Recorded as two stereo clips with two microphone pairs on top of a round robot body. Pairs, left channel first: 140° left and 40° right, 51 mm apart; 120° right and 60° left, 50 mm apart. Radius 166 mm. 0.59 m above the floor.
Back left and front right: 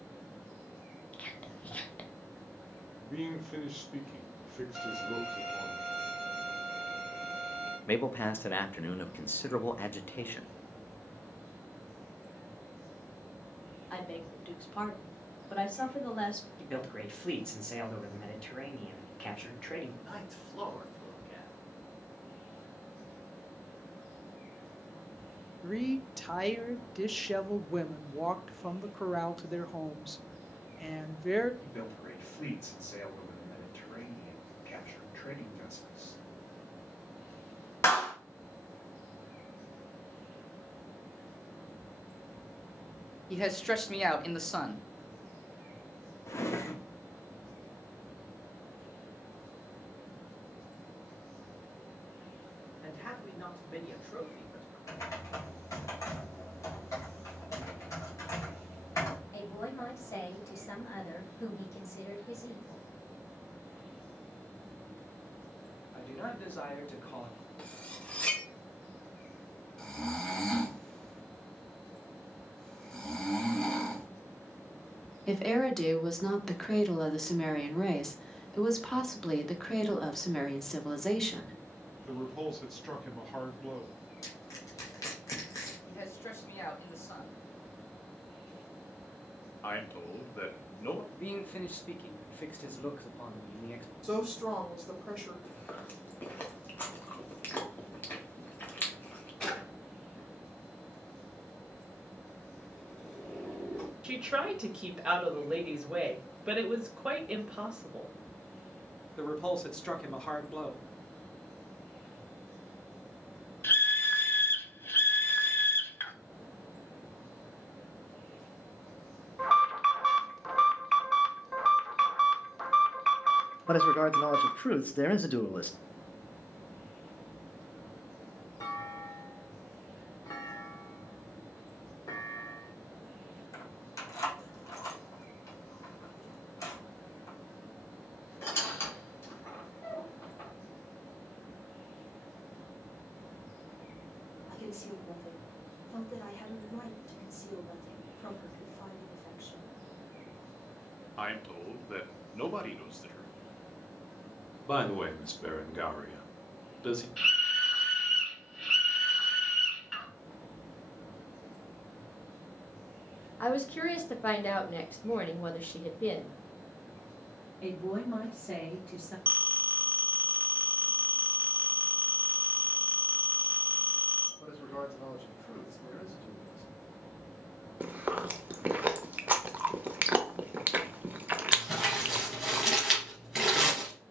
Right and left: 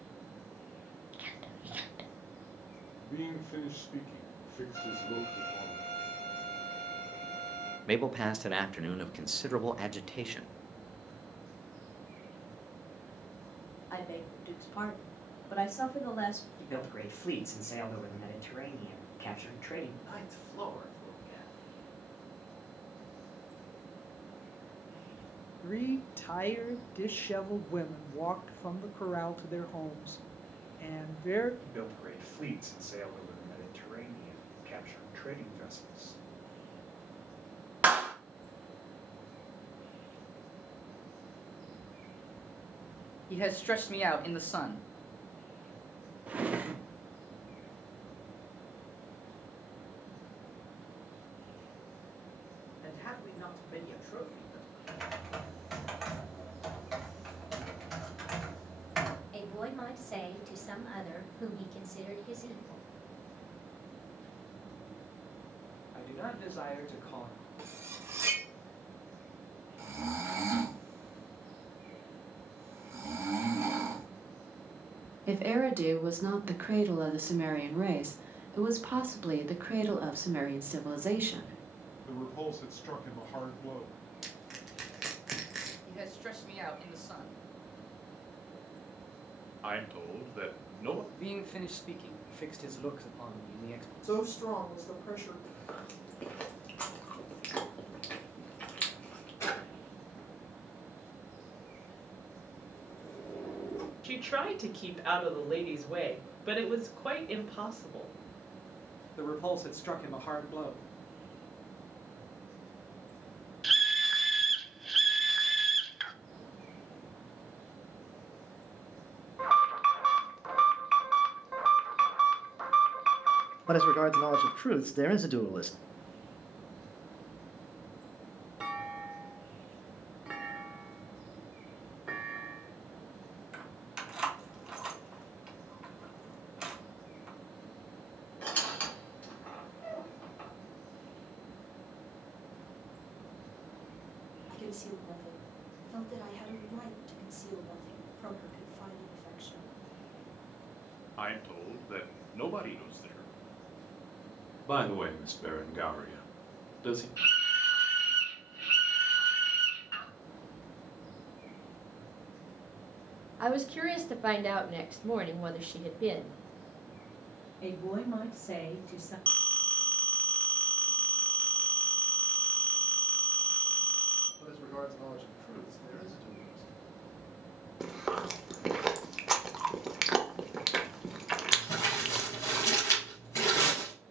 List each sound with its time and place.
1.1 s whispering: 75° left, 0.9 m
3.0 s a man speaking: 120° right, 0.8 m
4.8 s a violin: 130° right, 0.8 m
7.9 s a man speaking: 110° left, 0.6 m
13.9 s a woman speaking: 155° right, 1.3 m
16.6 s a man speaking: 145° right, 1.0 m
20.0 s a man speaking: 135° right, 2.5 m
25.6 s a woman speaking: 115° right, 0.6 m
31.6 s a man speaking: 105° left, 2.0 m
37.8 s a clap: 105° left, 1.3 m
43.3 s a man speaking: 130° right, 0.8 m
46.3 s a drawer: 110° left, 0.6 m
52.8 s a man speaking: 160° right, 1.8 m
54.9 s typing on a keyboard: 145° left, 1.6 m
59.3 s a woman speaking: 150° left, 1.7 m
65.9 s a man speaking: 170° right, 1.6 m
67.6 s cutlery clinking: 70° left, 0.8 m
69.8 s snoring: 60° left, 1.4 m
75.3 s a woman speaking: 50° left, 1.1 m
82.1 s a man speaking: 135° right, 1.7 m
84.2 s crushing: 150° left, 0.8 m
85.9 s a man speaking: 120° left, 1.4 m
89.6 s a man speaking: 100° left, 1.1 m
91.1 s a man speaking: 160° left, 1.0 m
94.0 s a woman speaking: 130° right, 1.2 m
95.4 s chewing: 175° left, 1.5 m
99.4 s a drawer: 150° right, 2 m
104.0 s a woman speaking: 10° right, 1.2 m
109.2 s a man speaking: 150° right, 0.9 m
113.6 s a scream: 130° left, 0.7 m
119.4 s an alarm: 30° left, 1.1 m
123.7 s a man speaking: 170° left, 0.6 m
128.6 s a clunk: 135° left, 0.8 m
133.5 s keys jangling: 130° left, 1.2 m
138.4 s a squeak: 175° left, 1.5 m
144.5 s a woman speaking: 145° left, 1.8 m
151.2 s a man speaking: 145° right, 0.9 m
154.7 s a man speaking: 165° right, 1.1 m
157.2 s a scream: 140° right, 2.5 m
163.4 s a woman speaking: 85° left, 1.1 m
167.6 s a woman speaking: 165° right, 1.5 m
169.3 s a phone ringing: 50° right, 0.8 m
174.4 s a man speaking: 155° left, 1.6 m
177.8 s chewing: 10° right, 0.8 m
181.5 s crumpling: 130° right, 1.8 m